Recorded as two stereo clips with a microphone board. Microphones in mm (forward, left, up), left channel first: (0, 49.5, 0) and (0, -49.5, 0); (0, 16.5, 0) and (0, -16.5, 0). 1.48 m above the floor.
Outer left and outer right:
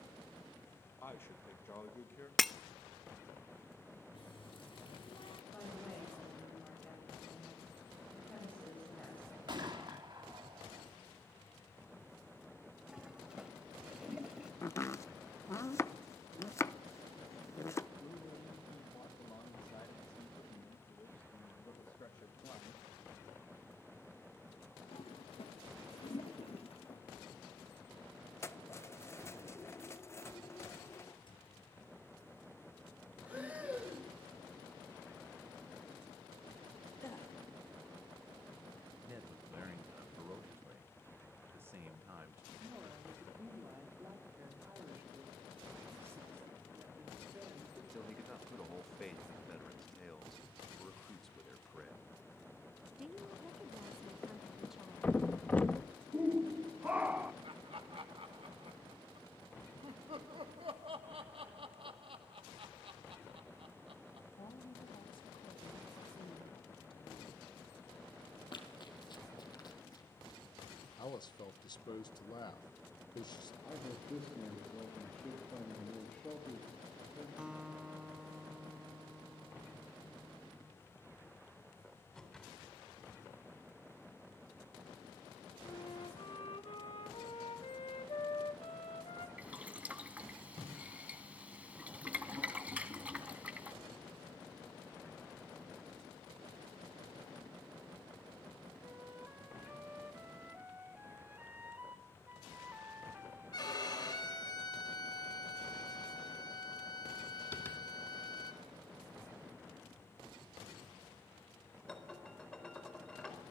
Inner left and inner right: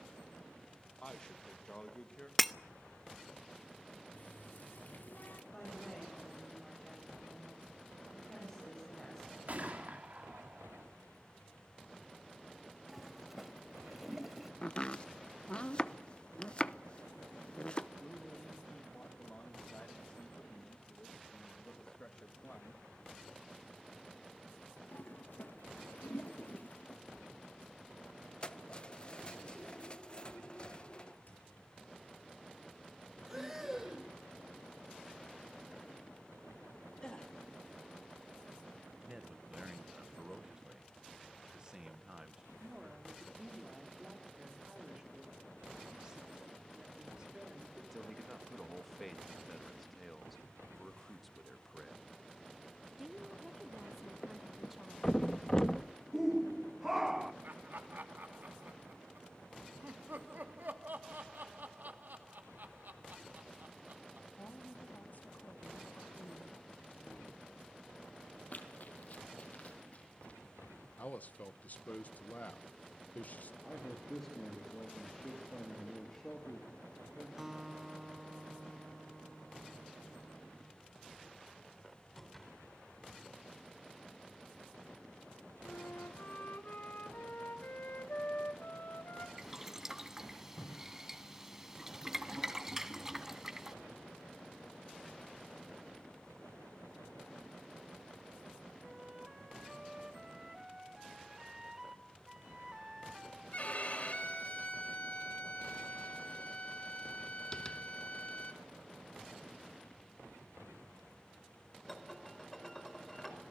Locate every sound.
1.0 s a man speaking: 25° left (ahead or behind), 1.8 m
2.4 s breaking glass: centre (ahead or behind), 0.7 m
4.1 s a running tap: 65° left (ahead or behind), 2.5 m
5.5 s a woman speaking: 15° left (ahead or behind), 8.5 m
9.5 s a gunshot: 55° right (ahead or behind), 3.5 m
12.9 s a toilet flushing: 10° right (ahead or behind), 1.4 m
14.6 s chopping: 30° left (ahead or behind), 0.8 m
18.0 s a man speaking: 45° left (ahead or behind), 2 m
24.9 s a toilet flushing: 85° left, 2.5 m
28.4 s keys jangling: 30° left (ahead or behind), 0.6 m
31.3 s a squeak: 55° left (ahead or behind), 6.5 m
33.3 s breathing: 15° right (ahead or behind), 1.8 m
37.0 s a gasp: 30° left (ahead or behind), 3 m
39.0 s a man speaking: 25° right (ahead or behind), 1.6 m
42.6 s a woman speaking: 25° right (ahead or behind), 3.5 m
47.9 s a man speaking: 5° left (ahead or behind), 1.6 m
52.9 s a woman speaking: 5° right (ahead or behind), 0.7 m
54.2 s a thud: 15° left (ahead or behind), 0.9 m
56.1 s a shout: 15° right (ahead or behind), 0.6 m
57.4 s laughter: 75° right (ahead or behind), 3 m
64.4 s a woman speaking: 65° left (ahead or behind), 3 m
68.5 s running footsteps: 55° left (ahead or behind), 3 m; by 70.4 s 45° left (ahead or behind), 4.5 m
71.0 s a man speaking: 50° left (ahead or behind), 0.9 m
73.6 s a man speaking: 10° left (ahead or behind), 2.5 m
77.4 s a guitar: 10° right (ahead or behind), 1.7 m
82.1 s a whoosh: 5° left (ahead or behind), 3.5 m
85.6 s a flute: 75° left (ahead or behind), 1.9 m
89.4 s boiling: 15° right (ahead or behind), 1.7 m
98.8 s a flute: 20° right (ahead or behind), 1.5 m
103.5 s a violin: 50° left (ahead or behind), 4.5 m
107.5 s tapping: 25° left (ahead or behind), 3.5 m
111.9 s dishes clattering: 10° left (ahead or behind), 4.5 m